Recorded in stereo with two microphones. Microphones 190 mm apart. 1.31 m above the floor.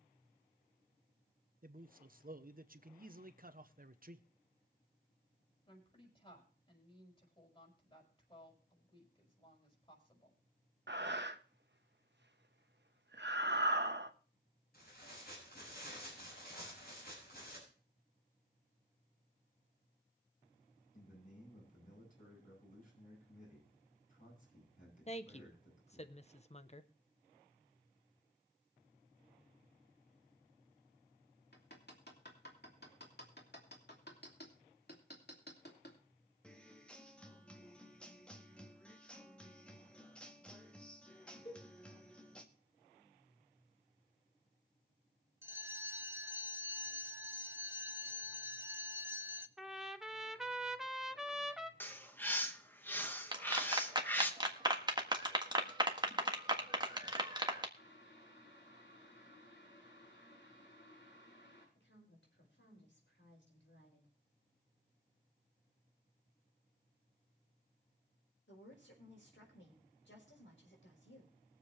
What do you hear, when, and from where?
1.6 s a man speaking: 50° right (ahead or behind), 1.0 m
5.7 s a woman speaking: 30° left (ahead or behind), 5.5 m
10.9 s breathing: 70° right (ahead or behind), 1.0 m
14.7 s tearing paper: 55° left (ahead or behind), 7 m
20.9 s a man speaking: 45° left (ahead or behind), 9.5 m
25.1 s a woman speaking: 35° left (ahead or behind), 0.9 m
31.5 s hammering: 60° left (ahead or behind), 3 m
36.4 s a guitar: 5° left (ahead or behind), 1.6 m
41.5 s a cowbell: 30° left (ahead or behind), 7 m
45.4 s a bell: 10° right (ahead or behind), 0.6 m
49.6 s a trumpet: centre (ahead or behind), 0.8 m
51.8 s a bird: 10° left (ahead or behind), 1.1 m
53.3 s a clap: 20° right (ahead or behind), 1.6 m
57.8 s boiling: 70° left (ahead or behind), 8 m
61.8 s a woman speaking: 80° left, 6.5 m
68.5 s a woman speaking: 90° left, 5.5 m